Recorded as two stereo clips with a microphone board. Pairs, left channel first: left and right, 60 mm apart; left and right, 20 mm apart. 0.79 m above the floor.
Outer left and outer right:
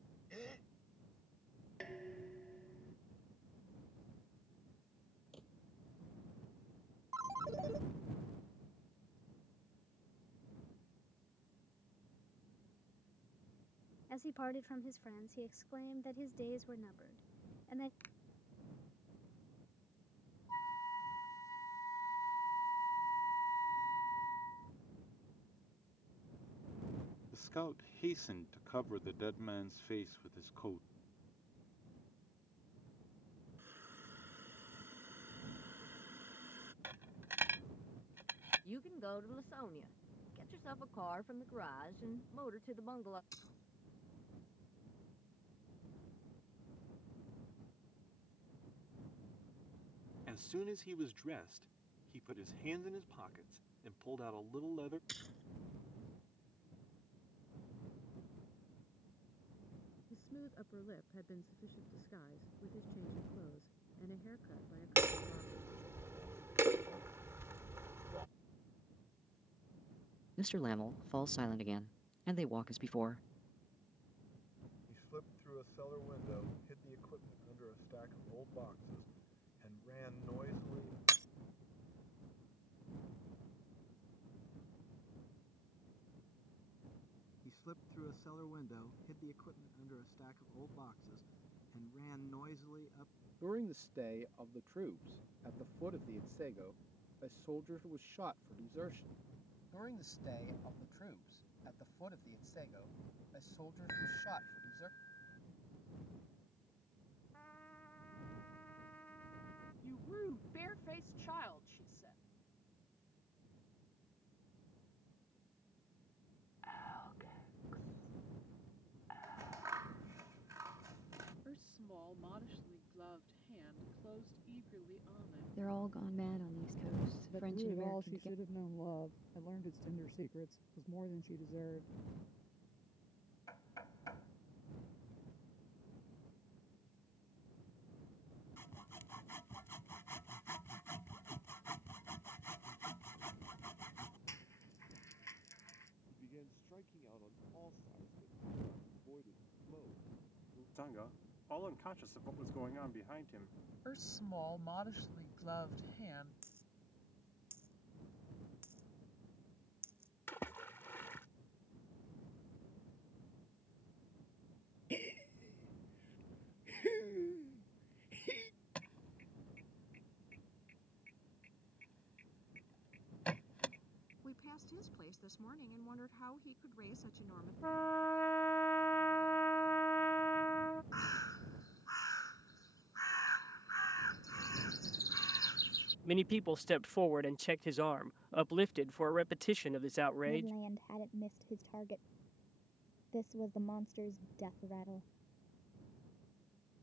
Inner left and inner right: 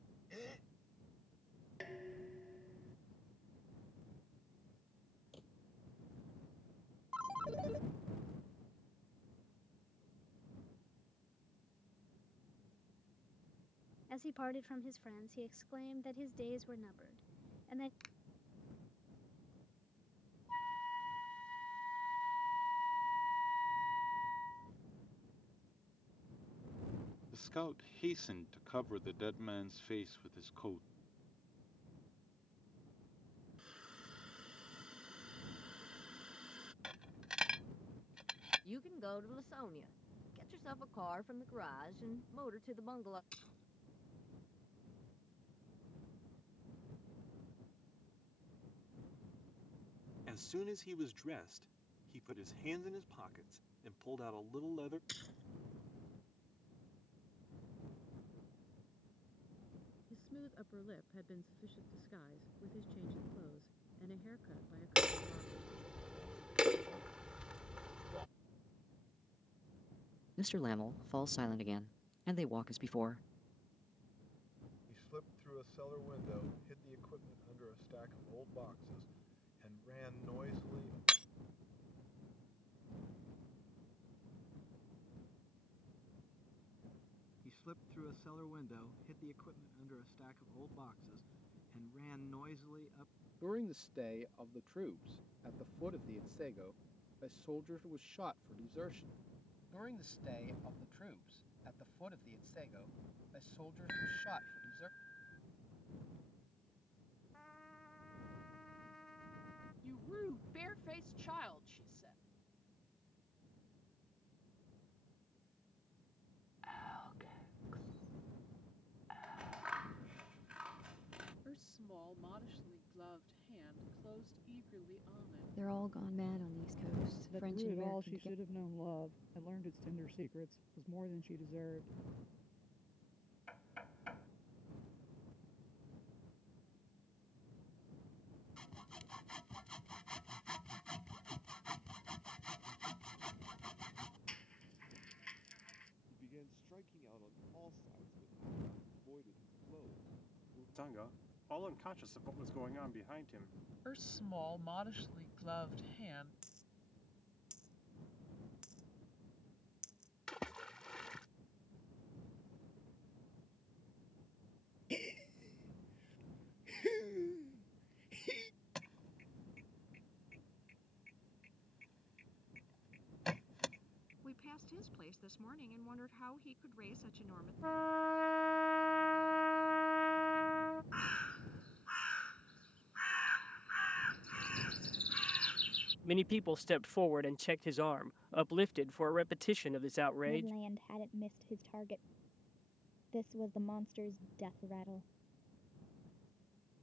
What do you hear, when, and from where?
0.3 s a gasp: 15° left (ahead or behind)
1.8 s dishes clattering: 10° left (ahead or behind)
5.3 s a drawer: 5° left (ahead or behind)
7.1 s a ringtone: 65° right (ahead or behind)
14.1 s a woman speaking: 45° left (ahead or behind)
18.0 s a finger snap: 35° left (ahead or behind)
20.5 s a flute: 70° left (ahead or behind)
27.3 s a man speaking: 50° left (ahead or behind)
33.6 s a hiss: 40° right (ahead or behind)
36.8 s a dropped coin: 40° right (ahead or behind)
38.6 s a woman speaking: 30° left (ahead or behind)
43.3 s a splash: 75° left (ahead or behind)
50.3 s a man speaking: 20° right (ahead or behind)
55.1 s a splash: 5° left (ahead or behind)
60.1 s a woman speaking: 50° left (ahead or behind)
65.0 s hammering: 50° right (ahead or behind)
70.4 s a man speaking: 15° left (ahead or behind)
74.9 s a man speaking: 50° left (ahead or behind)
81.1 s breaking glass: 65° right (ahead or behind)
87.4 s a man speaking: 70° left (ahead or behind)
93.4 s a man speaking: 45° right (ahead or behind)
99.7 s a man speaking: 75° left (ahead or behind)
103.9 s a chime: 60° left (ahead or behind)
107.3 s a trumpet: 25° left (ahead or behind)
109.8 s a woman speaking: 45° left (ahead or behind)
116.6 s whispering: 45° left (ahead or behind)
119.2 s scissors: 65° right (ahead or behind)
121.5 s a woman speaking: 25° right (ahead or behind)
125.6 s a woman speaking: 20° left (ahead or behind)
127.3 s a woman speaking: 70° left (ahead or behind)
133.5 s knocking: 90° left
138.6 s sawing: 45° left (ahead or behind)
144.3 s a rattle: 55° left (ahead or behind)
146.1 s a man speaking: 40° left (ahead or behind)
150.8 s a man speaking: 40° left (ahead or behind)
153.8 s a woman speaking: 65° left (ahead or behind)
156.4 s a dropped coin: 40° right (ahead or behind)
160.3 s a splash: 40° left (ahead or behind)
164.9 s a gasp: 30° left (ahead or behind)
168.8 s an alarm: 20° left (ahead or behind)
174.2 s a woman speaking: 70° left (ahead or behind)
177.6 s a trumpet: 40° left (ahead or behind)
180.9 s a bird: 75° left (ahead or behind)
186.1 s a man speaking: centre (ahead or behind)
190.3 s a woman speaking: 55° left (ahead or behind)